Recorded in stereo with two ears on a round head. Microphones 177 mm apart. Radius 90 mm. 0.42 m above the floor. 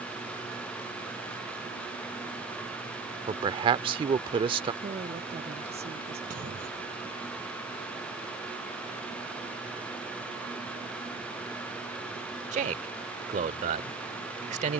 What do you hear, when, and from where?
3.3 s a man speaking: 25° right (ahead or behind)
4.8 s a woman speaking: 35° right (ahead or behind)
6.3 s a clunk: 45° right (ahead or behind)
12.5 s a man speaking: 35° right (ahead or behind)